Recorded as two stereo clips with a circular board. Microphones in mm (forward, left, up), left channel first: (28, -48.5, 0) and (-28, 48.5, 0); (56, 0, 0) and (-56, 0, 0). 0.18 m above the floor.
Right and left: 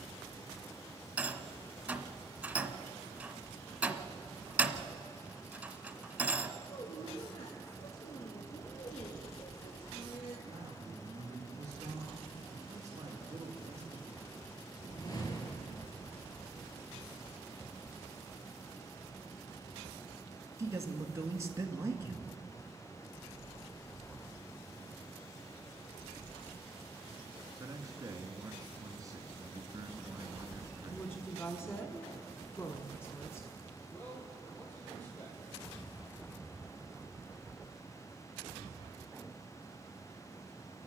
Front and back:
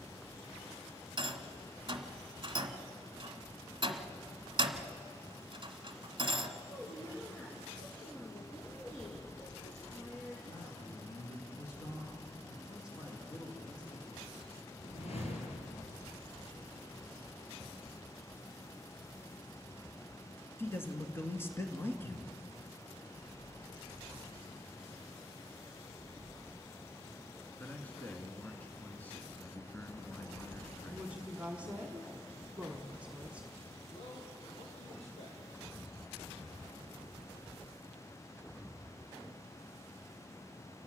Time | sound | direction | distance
1.2 | a rattle | 165° right | 1.1 m
6.7 | a woman speaking | 55° right | 3.5 m
10.5 | a man speaking | 60° left | 8.5 m
14.8 | a whoosh | 10° right | 3.5 m
20.6 | a man speaking | 65° left | 2 m
27.6 | a man speaking | 70° left | 2.0 m
30.9 | a woman speaking | 110° right | 1.5 m
33.9 | a man speaking | 15° left | 7 m